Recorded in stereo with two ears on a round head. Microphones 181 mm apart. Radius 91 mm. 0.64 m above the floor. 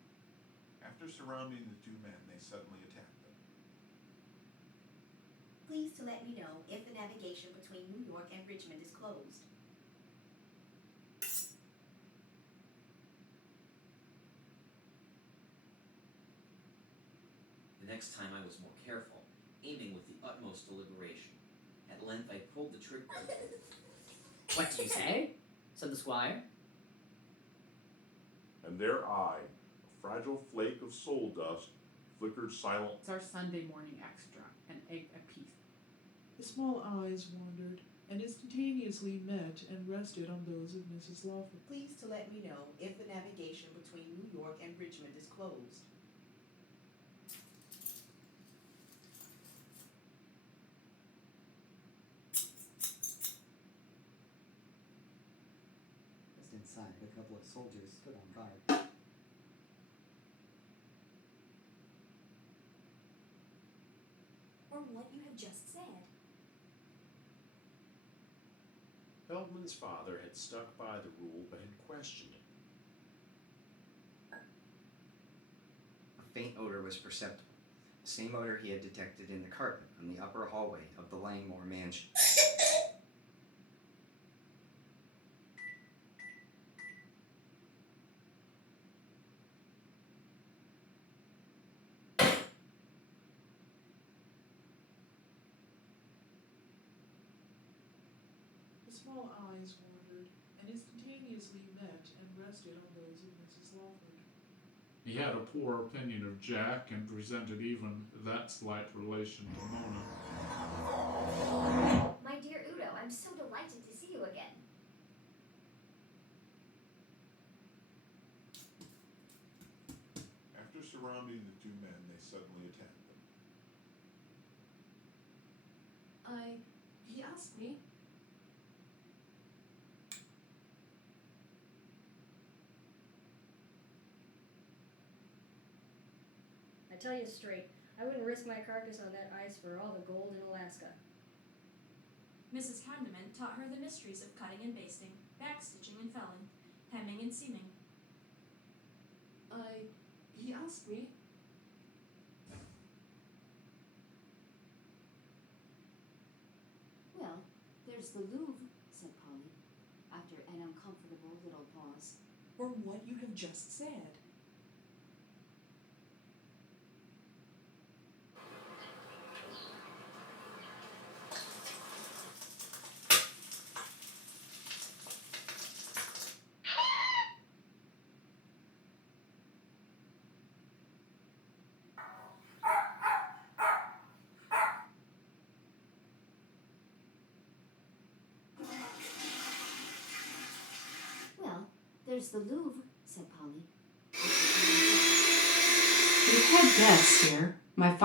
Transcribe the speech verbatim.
After surrounding the two men, they suddenly attacked them. Please to let me know if the navigation between New York and Richmond is closed. The next time I was more careful, aiming with the utmost deliberation. At length I pulled the trigger. What do you say? Said the squire. And there I, a fragile flake of soul dust, flickered silent. It's our Sunday morning extra, an egg apiece. The small eyes wandered and instantaneously met and rested on those of Missus Lawford. Please to let me know if the navigation between New York and Richmond is closed. Just inside, a couple of soldiers stood on guard. Or what you have just said. Feldman's father had stuck by the rule but had questioned it. A faint odor was perceptible, the same odor he had detected in the carpet on the upper hallway of the Langmore mansion. Small eyes wandered and instantaneously met and rested on those of Missus Lawford. He had a poor opinion of Jack and resented even that slight relation to Mona. My dear Udo, I'm so delighted to see you again. After surrounding the two men, they suddenly attacked them. I... he asked me. I tell you straight, I wouldn't risk my carcass on that ice for all the gold in Alaska. Missus Condiment taught her the mysteries of cutting and basting, backstitching and felling, hemming and seaming. I... he asked me. Well, there's the Louvre, said Polly, after an uncomfortable little pause. Or what you have just said. There's the Louvre, said Polly. You had guessed, dear. My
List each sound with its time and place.
0.8 s a man speaking: 5° left (ahead or behind), 0.8 m
5.7 s a woman speaking: 60° right (ahead or behind), 1.6 m
11.2 s cutlery clinking: 15° right (ahead or behind), 0.7 m
17.8 s a man speaking: 45° right (ahead or behind), 1.3 m
23.1 s a cough: 10° right (ahead or behind), 1.2 m
24.6 s a man speaking: 25° left (ahead or behind), 0.7 m
28.6 s a man speaking: 10° left (ahead or behind), 0.5 m
33.0 s a woman speaking: 15° right (ahead or behind), 0.5 m
36.4 s a woman speaking: 30° left (ahead or behind), 0.6 m
41.7 s a woman speaking: centre (ahead or behind), 1.1 m
47.3 s keys jangling: 25° left (ahead or behind), 0.5 m
52.3 s scissors: 10° left (ahead or behind), 0.8 m
56.4 s a man speaking: 15° left (ahead or behind), 1.0 m
58.7 s a snare drum: 45° left (ahead or behind), 0.8 m
64.7 s a woman speaking: 50° right (ahead or behind), 1.6 m
69.3 s a man speaking: 20° left (ahead or behind), 0.6 m
74.3 s a clink: 50° right (ahead or behind), 1.0 m
76.2 s a man speaking: 20° right (ahead or behind), 0.6 m
82.2 s a baby crying: 45° right (ahead or behind), 0.8 m
85.6 s a microwave: 5° right (ahead or behind), 0.6 m
92.2 s hammering: centre (ahead or behind), 0.9 m
98.9 s a woman speaking: 50° right (ahead or behind), 1.3 m
105.0 s a man speaking: 45° left (ahead or behind), 0.8 m
109.5 s a whoosh: 10° right (ahead or behind), 1.5 m
112.2 s a woman speaking: 45° right (ahead or behind), 1.5 m
118.5 s tape being pulled: 25° right (ahead or behind), 0.6 m
120.5 s a man speaking: 35° right (ahead or behind), 0.9 m
126.2 s a woman speaking: 65° right (ahead or behind), 1.6 m
130.1 s a finger snap: 35° right (ahead or behind), 0.5 m
136.9 s a woman speaking: 45° right (ahead or behind), 0.8 m
142.5 s a woman speaking: 15° right (ahead or behind), 1.4 m
149.5 s a woman speaking: 40° right (ahead or behind), 0.9 m
152.5 s an explosion: 25° right (ahead or behind), 1.3 m
157.1 s a woman speaking: 20° left (ahead or behind), 0.5 m
162.6 s a woman speaking: 40° right (ahead or behind), 0.9 m
168.3 s a bird: 20° right (ahead or behind), 0.7 m
171.3 s frying: 5° right (ahead or behind), 1.1 m
176.6 s a scream: centre (ahead or behind), 1.1 m
182.0 s a dog barking: 20° right (ahead or behind), 0.6 m
188.6 s a toilet flushing: centre (ahead or behind), 0.9 m
191.4 s a woman speaking: 20° left (ahead or behind), 0.8 m
194.1 s a blender: 40° right (ahead or behind), 1.1 m
196.3 s a woman speaking: 30° left (ahead or behind), 0.6 m